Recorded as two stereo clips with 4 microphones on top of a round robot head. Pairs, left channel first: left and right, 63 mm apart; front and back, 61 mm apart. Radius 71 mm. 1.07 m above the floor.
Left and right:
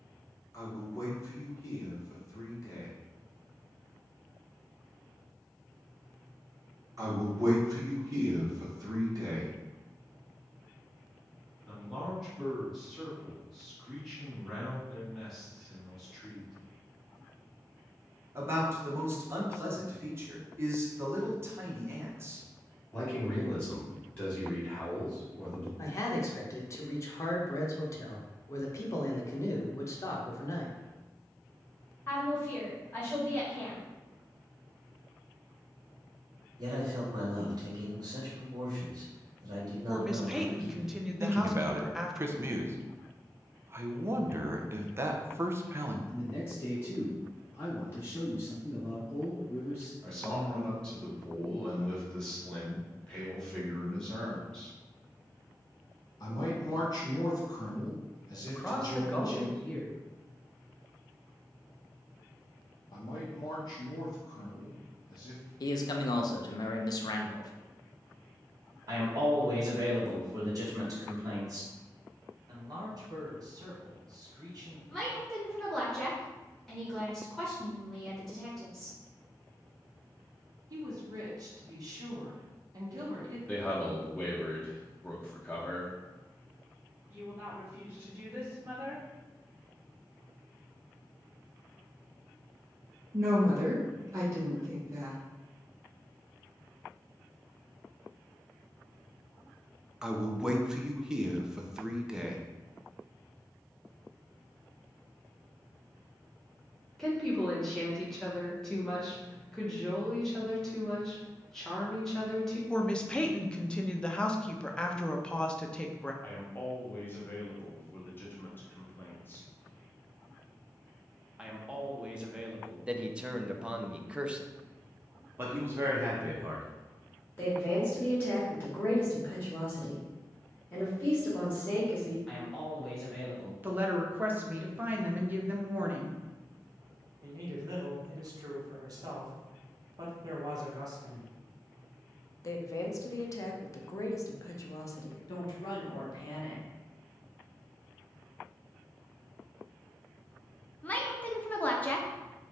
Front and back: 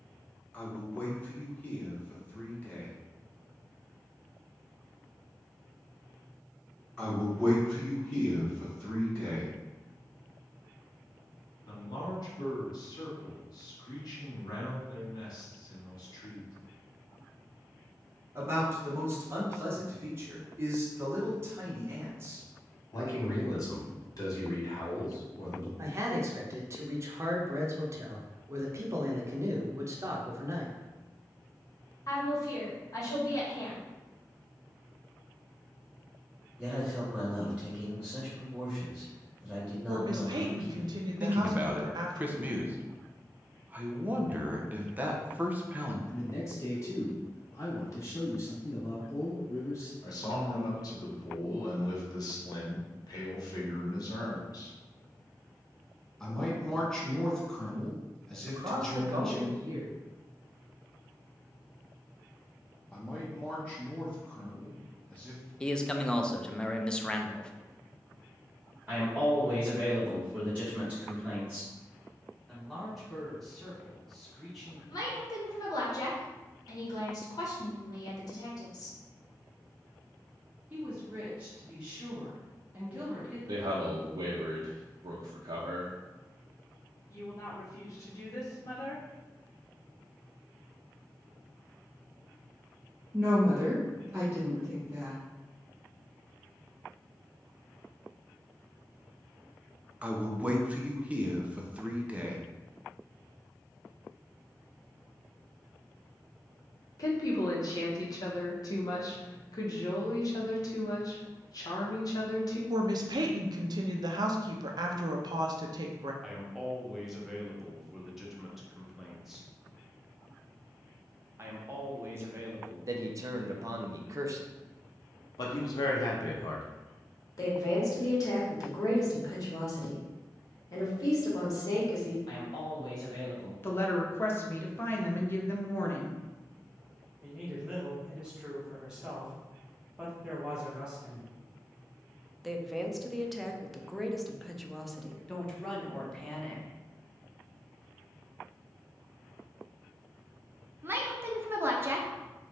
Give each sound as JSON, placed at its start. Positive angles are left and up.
{"t": 0.5, "sound": "a man speaking", "azimuth_deg": 60, "distance_m": 1.4}
{"t": 7.0, "sound": "a man speaking", "azimuth_deg": -85, "distance_m": 1.2}
{"t": 11.7, "sound": "a man speaking", "azimuth_deg": 0, "distance_m": 1.6}
{"t": 18.4, "sound": "a man speaking", "azimuth_deg": -135, "distance_m": 1.1}
{"t": 22.9, "sound": "a man speaking", "azimuth_deg": 20, "distance_m": 1.8}
{"t": 25.8, "sound": "a man speaking", "azimuth_deg": 130, "distance_m": 0.7}
{"t": 32.1, "sound": "a woman speaking", "azimuth_deg": 30, "distance_m": 1.6}
{"t": 36.6, "sound": "a man speaking", "azimuth_deg": -100, "distance_m": 1.5}
{"t": 39.9, "sound": "a woman speaking", "azimuth_deg": -175, "distance_m": 0.6}
{"t": 41.2, "sound": "a man speaking", "azimuth_deg": -130, "distance_m": 0.6}
{"t": 46.1, "sound": "a man speaking", "azimuth_deg": 35, "distance_m": 1.7}
{"t": 50.0, "sound": "a man speaking", "azimuth_deg": 10, "distance_m": 1.4}
{"t": 56.2, "sound": "a man speaking", "azimuth_deg": 80, "distance_m": 1.8}
{"t": 58.5, "sound": "a man speaking", "azimuth_deg": 165, "distance_m": 1.0}
{"t": 62.9, "sound": "a man speaking", "azimuth_deg": 75, "distance_m": 0.8}
{"t": 65.6, "sound": "a man speaking", "azimuth_deg": 75, "distance_m": 0.5}
{"t": 68.9, "sound": "a man speaking", "azimuth_deg": -110, "distance_m": 1.4}
{"t": 72.5, "sound": "a man speaking", "azimuth_deg": -90, "distance_m": 1.6}
{"t": 74.9, "sound": "a woman speaking", "azimuth_deg": 5, "distance_m": 1.3}
{"t": 80.7, "sound": "a woman speaking", "azimuth_deg": -110, "distance_m": 1.1}
{"t": 83.5, "sound": "a man speaking", "azimuth_deg": 170, "distance_m": 0.6}
{"t": 87.1, "sound": "a woman speaking", "azimuth_deg": -25, "distance_m": 0.9}
{"t": 93.1, "sound": "a woman speaking", "azimuth_deg": -120, "distance_m": 0.9}
{"t": 100.0, "sound": "a man speaking", "azimuth_deg": -155, "distance_m": 0.7}
{"t": 107.0, "sound": "a woman speaking", "azimuth_deg": 5, "distance_m": 1.1}
{"t": 112.7, "sound": "a woman speaking", "azimuth_deg": 165, "distance_m": 0.5}
{"t": 116.2, "sound": "a man speaking", "azimuth_deg": 95, "distance_m": 0.8}
{"t": 121.4, "sound": "a man speaking", "azimuth_deg": -160, "distance_m": 0.9}
{"t": 122.9, "sound": "a man speaking", "azimuth_deg": -165, "distance_m": 0.5}
{"t": 125.4, "sound": "a man speaking", "azimuth_deg": -30, "distance_m": 0.7}
{"t": 127.4, "sound": "a woman speaking", "azimuth_deg": 25, "distance_m": 1.5}
{"t": 132.3, "sound": "a man speaking", "azimuth_deg": 5, "distance_m": 1.5}
{"t": 133.6, "sound": "a woman speaking", "azimuth_deg": -40, "distance_m": 0.7}
{"t": 137.2, "sound": "a man speaking", "azimuth_deg": -105, "distance_m": 1.2}
{"t": 142.4, "sound": "a woman speaking", "azimuth_deg": 90, "distance_m": 0.6}
{"t": 145.3, "sound": "a woman speaking", "azimuth_deg": 75, "distance_m": 1.0}
{"t": 150.8, "sound": "a woman speaking", "azimuth_deg": 145, "distance_m": 0.8}